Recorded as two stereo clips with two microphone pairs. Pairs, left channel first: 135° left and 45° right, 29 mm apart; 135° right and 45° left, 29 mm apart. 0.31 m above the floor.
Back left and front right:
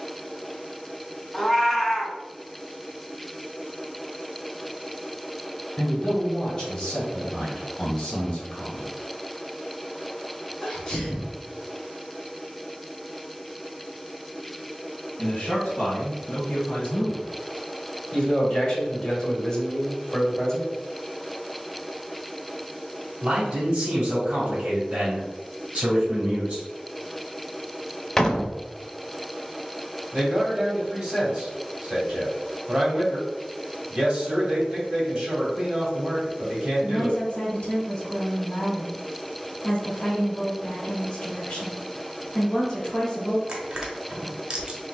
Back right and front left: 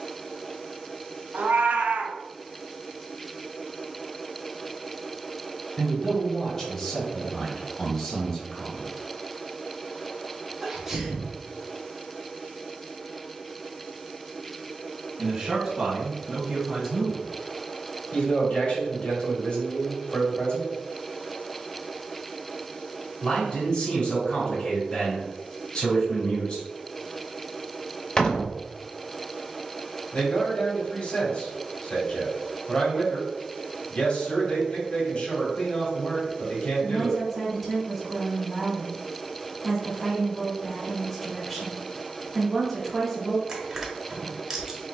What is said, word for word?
And double watch the second night on Sons of Copper. In the shark's body, Pinocchio finds Moo. He's no objection to the gentleman visiting you for the present? Life didn't seem so complicated then, Sir Richmond mused. They've got her down to three cents, said Jeff. But I'm with her. Yes, sir, they think they can shove her clean off the market, but they can't do it. The noise outside the tent was growing louder as the fighting rolled back in its direction, and once or twice a rope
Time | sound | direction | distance
1.3 | a cat meowing | 50° left | 0.6 m
5.8 | a man speaking | 170° left | 1.4 m
10.6 | a sneeze | 105° left | 1.3 m
15.2 | a man speaking | 130° left | 1.4 m
18.1 | a man speaking | 160° right | 1.3 m
23.2 | a man speaking | 105° right | 1.7 m
28.2 | a door slam | 170° right | 0.6 m
30.1 | a man speaking | 105° right | 1.9 m
36.8 | a woman speaking | 145° left | 1.0 m
43.5 | crushing | 10° right | 0.9 m